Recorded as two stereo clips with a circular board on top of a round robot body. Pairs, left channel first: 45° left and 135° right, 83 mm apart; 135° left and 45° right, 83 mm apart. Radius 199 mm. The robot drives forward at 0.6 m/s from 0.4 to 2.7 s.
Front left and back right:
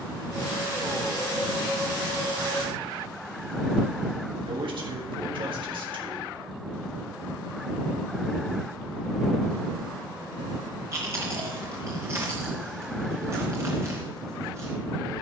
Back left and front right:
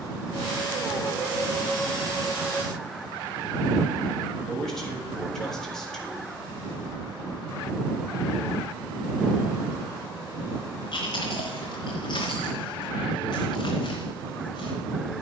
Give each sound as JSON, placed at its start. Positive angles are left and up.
{"t": 4.5, "sound": "a man speaking", "azimuth_deg": -140, "distance_m": 4.0}
{"t": 10.9, "sound": "chewing", "azimuth_deg": 170, "distance_m": 0.8}